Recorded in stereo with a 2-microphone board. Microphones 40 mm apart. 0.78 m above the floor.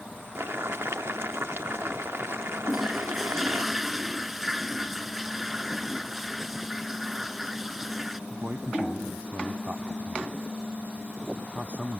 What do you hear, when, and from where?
0.3 s boiling: 80° right
2.6 s a toilet flushing: 5° right (ahead or behind)
8.3 s a man speaking: 40° right (ahead or behind)